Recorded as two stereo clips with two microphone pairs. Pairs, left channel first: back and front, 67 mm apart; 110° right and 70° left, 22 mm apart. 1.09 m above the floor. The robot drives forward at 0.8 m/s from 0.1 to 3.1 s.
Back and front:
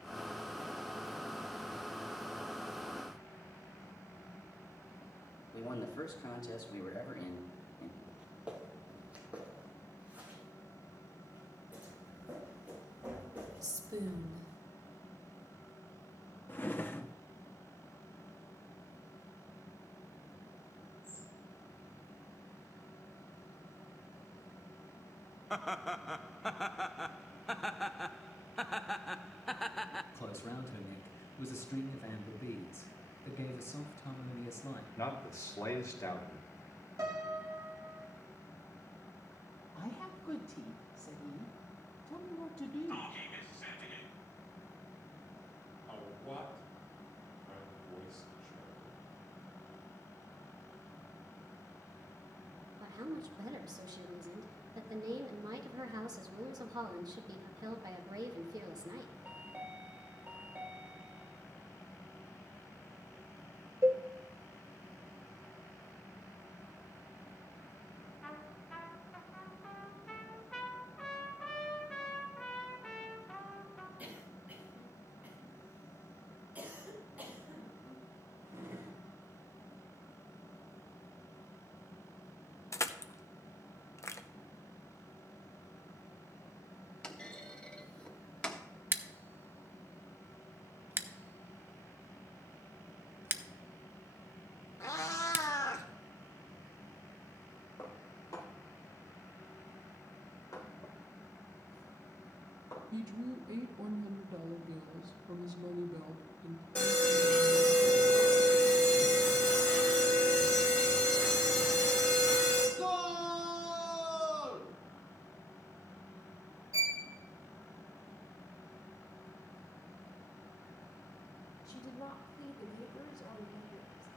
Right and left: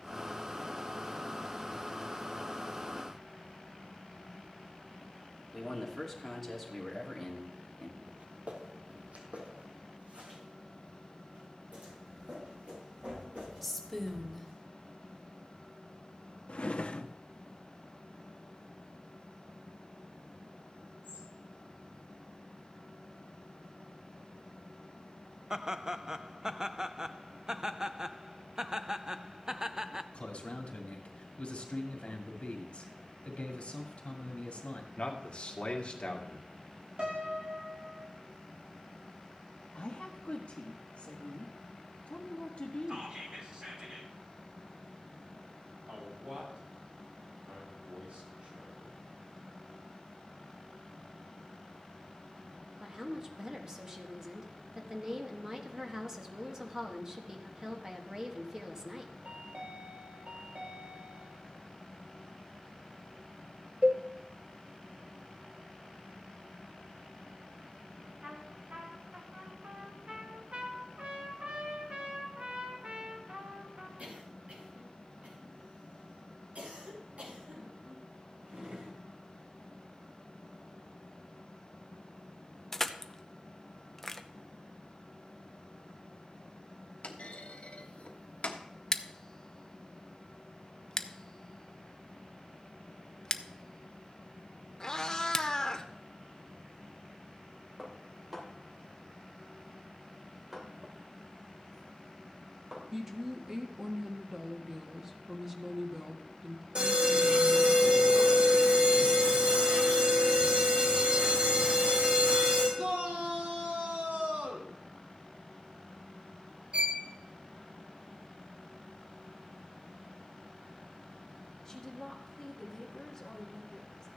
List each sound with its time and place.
5.5 s a man speaking: 165° left, 2.5 m
8.1 s footsteps: 75° left, 1.6 m; by 14.5 s 65° left, 10 m
13.6 s a woman speaking: 15° right, 2 m
16.5 s a drawer: 125° right, 0.7 m
21.0 s a bird: 60° left, 7 m
25.5 s laughter: 95° left, 0.6 m
30.1 s a man speaking: 140° right, 2.5 m
35.0 s a man speaking: 145° right, 2 m
37.0 s a piano: 25° left, 1.9 m
39.7 s a woman speaking: 135° right, 1.4 m
42.9 s whispering: 115° left, 4 m
45.9 s a man speaking: 100° left, 7.5 m
52.8 s a woman speaking: 5° left, 1.5 m
59.2 s a chime: 60° left, 1.9 m
63.8 s a cowbell: 35° left, 1.5 m
68.2 s a trumpet: 100° left, 1.9 m
74.0 s a cough: 65° left, 7.5 m
78.4 s a drawer: 40° left, 4 m
82.7 s crushing: straight behind, 0.7 m
87.0 s a clunk: 110° right, 1.2 m
88.9 s scissors: 55° right, 0.7 m
94.8 s a cat meowing: 165° right, 1.0 m
97.8 s dishes clattering: 145° left, 2.5 m
102.9 s a woman speaking: straight ahead, 1.7 m
106.8 s an alarm: 110° left, 6.5 m
112.8 s a shout: 80° left, 2.5 m
116.7 s a violin: 30° left, 1.3 m
121.7 s a woman speaking: straight behind, 2.5 m